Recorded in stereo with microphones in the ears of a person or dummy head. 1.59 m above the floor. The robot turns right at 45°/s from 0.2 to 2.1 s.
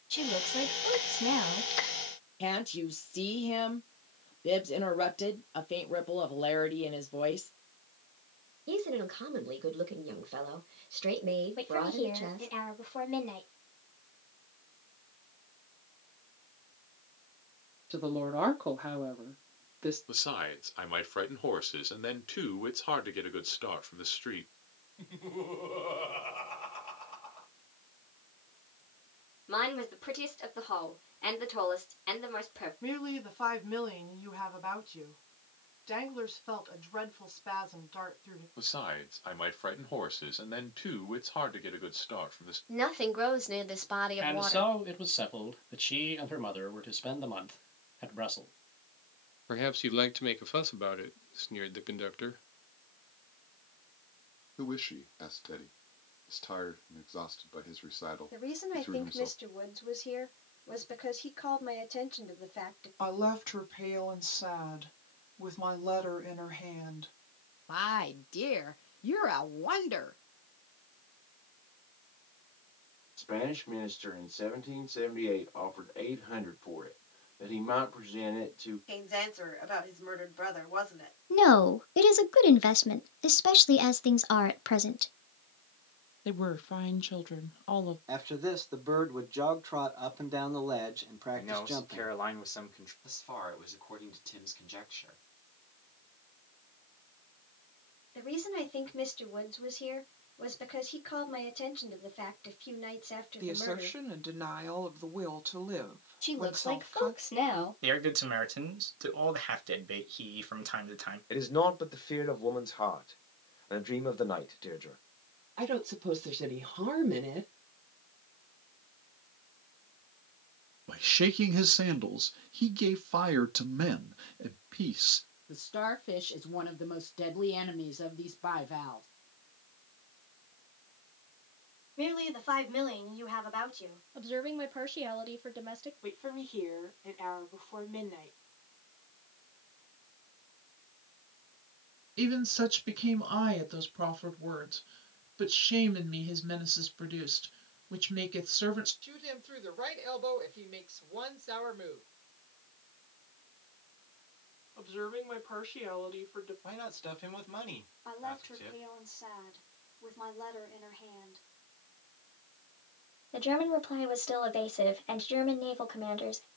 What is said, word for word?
She looks like Boots now. Can't you see him? Bibbs interrupted, a faint ripple of hilarity in his voice. He's an uncommonly good-looking young fellow, straight-made, broad in the chest. Wait for me here an hour before midnight. To the Lord Arkell, however, this... Besides, I might frighten horses, and then, too, it's hard to get a good start from the street. Mine was the prettiest of the whole, and the tallest, and the most perfect. Merely the five million you have about you. Danglars felt a dreadful spasm dart through his... Besides, I might frighten horses, and then, too, it's hard to get a good start from this... Nothing grows near this body of and water. And so it was settled that she and her mother were to spend the month at Brussels. Perhaps you'd like to make a fuss about it, sneered the conductor. Who is she? Asked Teddy, as tired and exhausted by his recital. The reason I think himself. Mister Woods was here was because he called my attention to the fact that... I left her pale and sad, with my letter in her hand. My dear, you're a wonder. Spanish minister in seventeen seventy-eight offered eight hundred for it, that he might present it to... Kane's answer about his murdered brother, wasn't it? No, it is a good investment, especially as things are at present. They were fine children, all of them. After this, the bird would jog-trot up and down the ledge and practice no, jumping. Caroline was some control. Thus far, it was according to Tim's conjecture. The reason I think Mister Woods was here was because he called my attention to the fact a few nights after the, the murder. The assertion and denial of the will to live. She looks like folks now. They are good Samaritans to all the half-dead bait he from time to time. It is naught but the fear of woman's heart, and a dream of the night, Deirdre. I don't suppose there's any harm in it. By shaking his sandals, he gave fire to men and peace. The starfish is one of the most deadly enemies of these bivalves. Merely the five million you have about you. Observing my partiality for domestic... Wait for me here an hour before midnight. Even such became I at those proffered words. But shame in me his menaces produced, which maketh servants... Shoot him through the right elbow if he makes one sour move. Observing my partiality for... De- Why not stuff him with money? I left her pale and sad, with my letter in her hand. The German reply was still evasive, and German naval commanders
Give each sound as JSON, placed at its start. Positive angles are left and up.
{"t": 0.1, "sound": "a woman speaking", "azimuth_deg": 35, "distance_m": 2.5}
{"t": 2.4, "sound": "a woman speaking", "side_deg": 35, "distance_m": 0.7}
{"t": 8.7, "sound": "a woman speaking", "side_deg": -60, "distance_m": 1.1}
{"t": 11.6, "sound": "a woman speaking", "side_deg": 45, "distance_m": 2.5}
{"t": 17.9, "sound": "a woman speaking", "side_deg": -10, "distance_m": 0.9}
{"t": 20.1, "sound": "a man speaking", "side_deg": 80, "distance_m": 1.2}
{"t": 25.0, "sound": "laughter", "side_deg": 30, "distance_m": 3.0}
{"t": 29.5, "sound": "a woman speaking", "side_deg": 50, "distance_m": 4.0}
{"t": 32.8, "sound": "a woman speaking", "side_deg": 20, "distance_m": 3.0}
{"t": 38.6, "sound": "a man speaking", "side_deg": 25, "distance_m": 1.4}
{"t": 42.7, "sound": "a woman speaking", "side_deg": -5, "distance_m": 1.4}
{"t": 44.2, "sound": "a man speaking", "side_deg": 5, "distance_m": 1.7}
{"t": 49.5, "sound": "a man speaking", "side_deg": 65, "distance_m": 0.6}
{"t": 54.6, "sound": "a man speaking", "side_deg": 25, "distance_m": 0.7}
{"t": 58.3, "sound": "a woman speaking", "side_deg": 40, "distance_m": 2.5}
{"t": 63.0, "sound": "a woman speaking", "side_deg": 45, "distance_m": 2.5}
{"t": 67.7, "sound": "a woman speaking", "side_deg": 80, "distance_m": 0.5}
{"t": 73.2, "sound": "a man speaking", "side_deg": 35, "distance_m": 3.5}
{"t": 78.9, "sound": "a woman speaking", "side_deg": 45, "distance_m": 4.0}
{"t": 81.3, "sound": "a woman speaking", "side_deg": 85, "distance_m": 0.7}
{"t": 86.2, "sound": "a woman speaking", "side_deg": 70, "distance_m": 0.6}
{"t": 88.1, "sound": "a man speaking", "side_deg": -15, "distance_m": 1.8}
{"t": 91.3, "sound": "a man speaking", "side_deg": 15, "distance_m": 1.6}
{"t": 93.0, "sound": "a man speaking", "side_deg": 25, "distance_m": 4.0}
{"t": 98.2, "sound": "a woman speaking", "side_deg": 30, "distance_m": 3.5}
{"t": 103.4, "sound": "a woman speaking", "side_deg": -10, "distance_m": 1.2}
{"t": 106.2, "sound": "a woman speaking", "side_deg": 40, "distance_m": 2.5}
{"t": 107.8, "sound": "a man speaking", "side_deg": -75, "distance_m": 1.3}
{"t": 111.3, "sound": "a man speaking", "side_deg": 20, "distance_m": 0.9}
{"t": 115.6, "sound": "a woman speaking", "side_deg": -40, "distance_m": 1.3}
{"t": 120.9, "sound": "a man speaking", "side_deg": -80, "distance_m": 0.6}
{"t": 125.5, "sound": "a woman speaking", "side_deg": 70, "distance_m": 0.7}
{"t": 132.0, "sound": "a woman speaking", "side_deg": 45, "distance_m": 3.5}
{"t": 134.2, "sound": "a woman speaking", "side_deg": -15, "distance_m": 0.7}
{"t": 136.0, "sound": "a woman speaking", "side_deg": 35, "distance_m": 3.5}
{"t": 142.2, "sound": "a woman speaking", "side_deg": -65, "distance_m": 2.0}
{"t": 149.0, "sound": "a woman speaking", "side_deg": -65, "distance_m": 2.0}
{"t": 154.8, "sound": "a woman speaking", "side_deg": 35, "distance_m": 3.5}
{"t": 156.6, "sound": "a man speaking", "side_deg": 45, "distance_m": 2.5}
{"t": 158.1, "sound": "a woman speaking", "side_deg": 20, "distance_m": 4.0}
{"t": 163.3, "sound": "a woman speaking", "side_deg": 35, "distance_m": 2.5}